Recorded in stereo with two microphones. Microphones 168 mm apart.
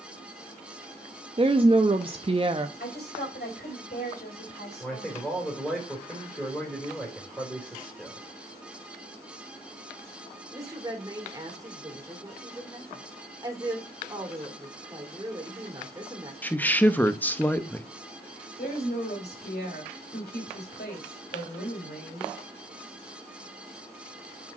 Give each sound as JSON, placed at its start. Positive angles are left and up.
{"t": 1.4, "sound": "a woman speaking", "side_deg": -35, "distance_m": 0.5}
{"t": 2.8, "sound": "a woman speaking", "side_deg": 70, "distance_m": 4.0}
{"t": 4.8, "sound": "a man speaking", "side_deg": 5, "distance_m": 3.0}
{"t": 10.5, "sound": "a woman speaking", "side_deg": -20, "distance_m": 2.0}
{"t": 16.4, "sound": "a woman speaking", "side_deg": 10, "distance_m": 0.6}
{"t": 18.6, "sound": "a woman speaking", "side_deg": 75, "distance_m": 3.0}